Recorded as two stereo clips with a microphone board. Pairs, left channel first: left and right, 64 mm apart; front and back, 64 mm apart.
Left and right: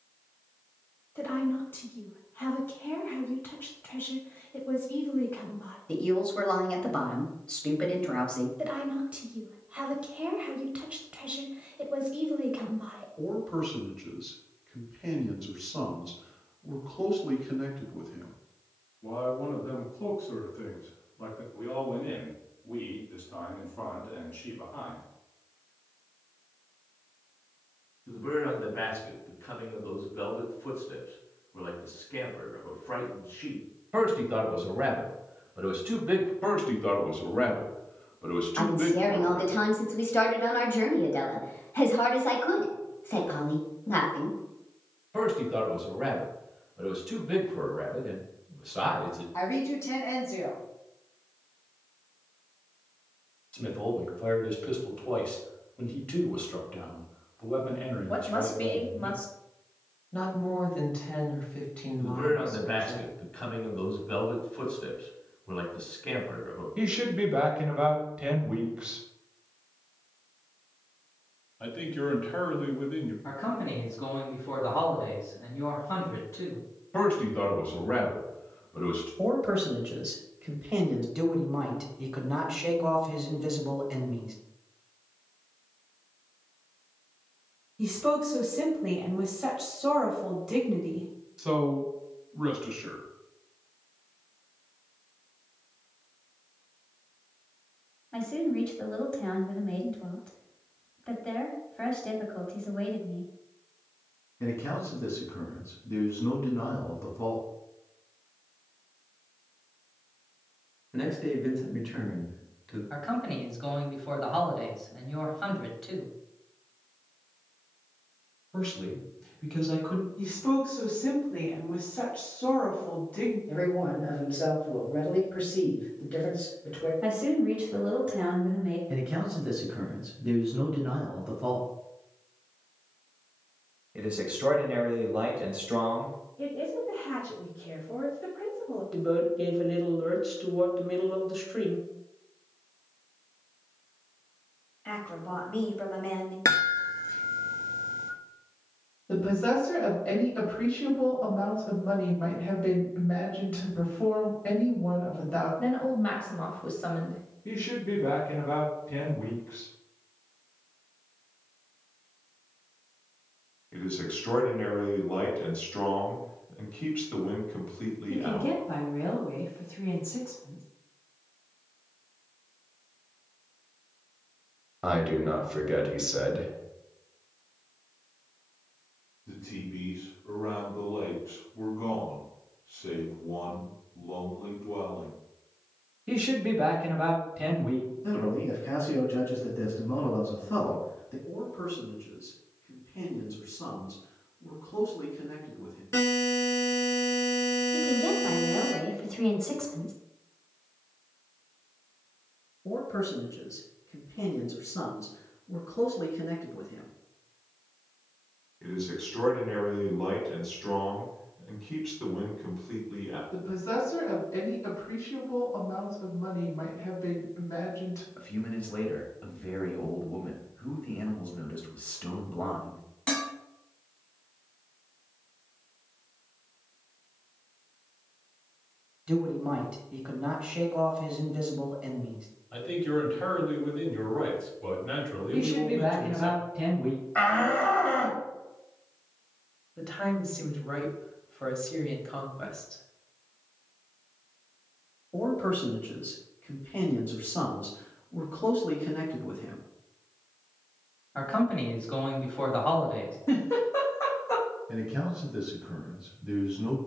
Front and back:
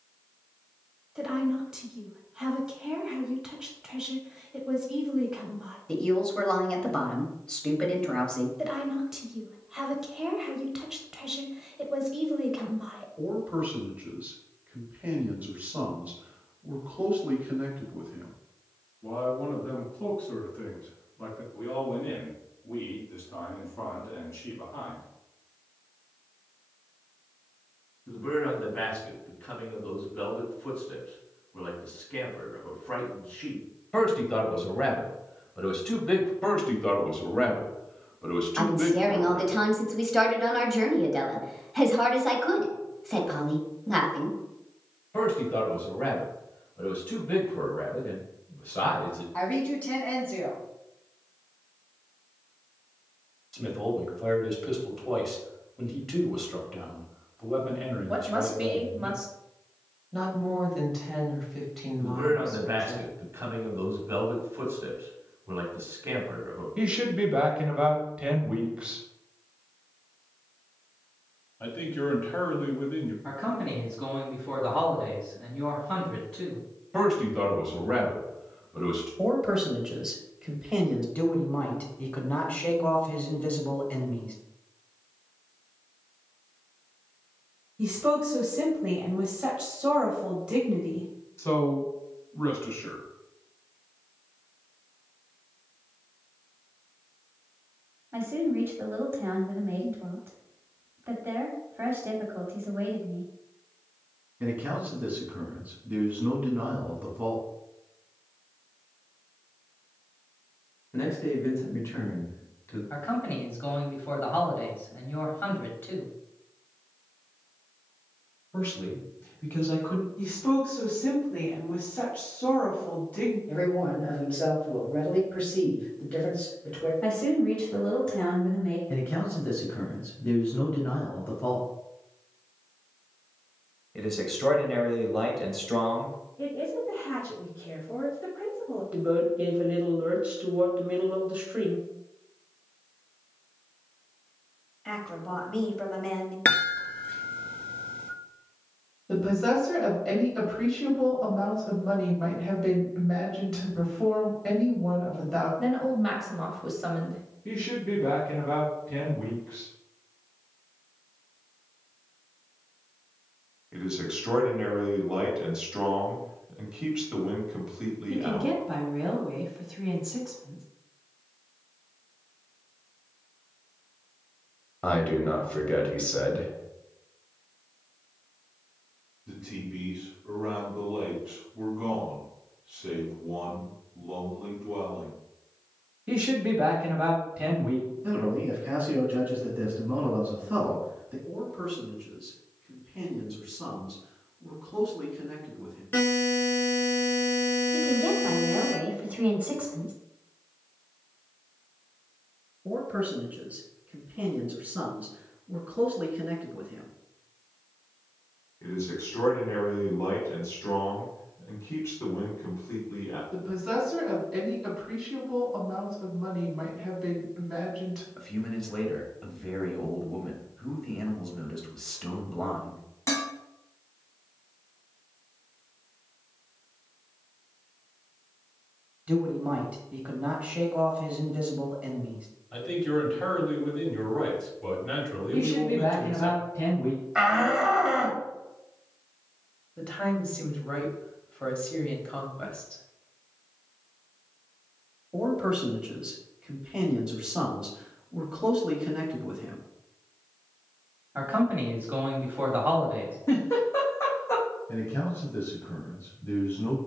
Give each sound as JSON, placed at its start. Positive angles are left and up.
{"t": 1.1, "sound": "a woman speaking", "azimuth_deg": 110, "distance_m": 1.6}
{"t": 5.9, "sound": "a woman speaking", "azimuth_deg": 50, "distance_m": 0.9}
{"t": 8.6, "sound": "a woman speaking", "azimuth_deg": -110, "distance_m": 0.9}
{"t": 13.2, "sound": "a man speaking", "azimuth_deg": 180, "distance_m": 1.2}
{"t": 19.0, "sound": "a man speaking", "azimuth_deg": 65, "distance_m": 2.5}
{"t": 21.5, "sound": "a man speaking", "azimuth_deg": 35, "distance_m": 2.5}
{"t": 28.1, "sound": "a man speaking", "azimuth_deg": 60, "distance_m": 2.0}
{"t": 33.9, "sound": "a man speaking", "azimuth_deg": -50, "distance_m": 1.2}
{"t": 36.4, "sound": "a man speaking", "azimuth_deg": 55, "distance_m": 0.9}
{"t": 38.6, "sound": "a woman speaking", "azimuth_deg": 90, "distance_m": 1.1}
{"t": 45.1, "sound": "a man speaking", "azimuth_deg": -5, "distance_m": 1.8}
{"t": 49.3, "sound": "a woman speaking", "azimuth_deg": 65, "distance_m": 2.0}
{"t": 53.5, "sound": "a man speaking", "azimuth_deg": 80, "distance_m": 1.5}
{"t": 58.1, "sound": "a woman speaking", "azimuth_deg": 115, "distance_m": 1.2}
{"t": 60.1, "sound": "a woman speaking", "azimuth_deg": 85, "distance_m": 1.2}
{"t": 62.0, "sound": "a man speaking", "azimuth_deg": 160, "distance_m": 1.4}
{"t": 66.8, "sound": "a man speaking", "azimuth_deg": -135, "distance_m": 0.9}
{"t": 71.6, "sound": "a man speaking", "azimuth_deg": 30, "distance_m": 1.1}
{"t": 73.2, "sound": "a man speaking", "azimuth_deg": 75, "distance_m": 2.5}
{"t": 76.9, "sound": "a man speaking", "azimuth_deg": 95, "distance_m": 1.1}
{"t": 79.2, "sound": "a man speaking", "azimuth_deg": -120, "distance_m": 0.9}
{"t": 81.2, "sound": "a man speaking", "azimuth_deg": -15, "distance_m": 1.0}
{"t": 87.8, "sound": "a woman speaking", "azimuth_deg": -155, "distance_m": 1.2}
{"t": 91.4, "sound": "a man speaking", "azimuth_deg": -10, "distance_m": 1.3}
{"t": 98.1, "sound": "a woman speaking", "azimuth_deg": 160, "distance_m": 1.2}
{"t": 104.4, "sound": "a man speaking", "azimuth_deg": 120, "distance_m": 2.0}
{"t": 110.9, "sound": "a man speaking", "azimuth_deg": 0, "distance_m": 1.9}
{"t": 112.9, "sound": "a man speaking", "azimuth_deg": 10, "distance_m": 1.1}
{"t": 118.5, "sound": "a man speaking", "azimuth_deg": 15, "distance_m": 1.8}
{"t": 120.2, "sound": "a woman speaking", "azimuth_deg": 45, "distance_m": 1.6}
{"t": 123.5, "sound": "a man speaking", "azimuth_deg": 50, "distance_m": 1.4}
{"t": 127.0, "sound": "a woman speaking", "azimuth_deg": -50, "distance_m": 1.4}
{"t": 128.9, "sound": "a man speaking", "azimuth_deg": -15, "distance_m": 1.2}
{"t": 133.9, "sound": "a man speaking", "azimuth_deg": -70, "distance_m": 1.1}
{"t": 136.4, "sound": "a woman speaking", "azimuth_deg": 50, "distance_m": 2.5}
{"t": 138.9, "sound": "a woman speaking", "azimuth_deg": 180, "distance_m": 1.0}
{"t": 144.8, "sound": "a woman speaking", "azimuth_deg": 60, "distance_m": 1.2}
{"t": 146.4, "sound": "a chime", "azimuth_deg": 65, "distance_m": 0.8}
{"t": 149.1, "sound": "a woman speaking", "azimuth_deg": 75, "distance_m": 1.3}
{"t": 155.6, "sound": "a woman speaking", "azimuth_deg": 95, "distance_m": 0.9}
{"t": 157.4, "sound": "a man speaking", "azimuth_deg": 70, "distance_m": 2.0}
{"t": 163.7, "sound": "a man speaking", "azimuth_deg": 120, "distance_m": 1.3}
{"t": 168.1, "sound": "a woman speaking", "azimuth_deg": 95, "distance_m": 1.5}
{"t": 174.8, "sound": "a man speaking", "azimuth_deg": -25, "distance_m": 0.9}
{"t": 179.3, "sound": "a man speaking", "azimuth_deg": 110, "distance_m": 2.5}
{"t": 186.1, "sound": "a man speaking", "azimuth_deg": -150, "distance_m": 1.3}
{"t": 188.0, "sound": "a man speaking", "azimuth_deg": 125, "distance_m": 2.0}
{"t": 191.3, "sound": "a man speaking", "azimuth_deg": 90, "distance_m": 2.5}
{"t": 195.9, "sound": "a buzzer", "azimuth_deg": 55, "distance_m": 1.9}
{"t": 197.7, "sound": "a woman speaking", "azimuth_deg": 160, "distance_m": 1.0}
{"t": 202.7, "sound": "a man speaking", "azimuth_deg": 115, "distance_m": 2.5}
{"t": 208.6, "sound": "a man speaking", "azimuth_deg": 5, "distance_m": 1.8}
{"t": 213.3, "sound": "a woman speaking", "azimuth_deg": 95, "distance_m": 2.5}
{"t": 218.2, "sound": "a man speaking", "azimuth_deg": 75, "distance_m": 1.0}
{"t": 223.1, "sound": "dishes clattering", "azimuth_deg": 20, "distance_m": 1.3}
{"t": 229.1, "sound": "a man speaking", "azimuth_deg": -140, "distance_m": 1.1}
{"t": 232.5, "sound": "a man speaking", "azimuth_deg": 50, "distance_m": 1.6}
{"t": 235.3, "sound": "a man speaking", "azimuth_deg": -15, "distance_m": 1.8}
{"t": 237.2, "sound": "a shout", "azimuth_deg": 110, "distance_m": 1.1}
{"t": 239.8, "sound": "a woman speaking", "azimuth_deg": 30, "distance_m": 1.2}
{"t": 245.1, "sound": "a man speaking", "azimuth_deg": 115, "distance_m": 1.6}
{"t": 251.2, "sound": "a man speaking", "azimuth_deg": 150, "distance_m": 1.3}
{"t": 253.3, "sound": "a giggle", "azimuth_deg": 45, "distance_m": 2.0}
{"t": 254.7, "sound": "a man speaking", "azimuth_deg": -20, "distance_m": 1.5}